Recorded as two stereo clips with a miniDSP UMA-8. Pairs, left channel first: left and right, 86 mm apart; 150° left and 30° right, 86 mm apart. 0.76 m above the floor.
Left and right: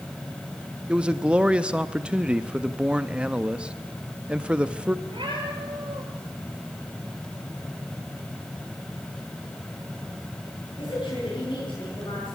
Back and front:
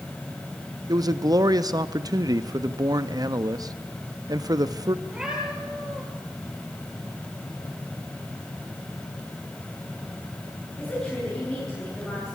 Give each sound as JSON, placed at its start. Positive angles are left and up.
{"t": 0.9, "sound": "a man speaking", "azimuth_deg": -15, "distance_m": 0.7}
{"t": 5.0, "sound": "a cat meowing", "azimuth_deg": -110, "distance_m": 8.5}
{"t": 10.8, "sound": "a woman speaking", "azimuth_deg": 65, "distance_m": 9.5}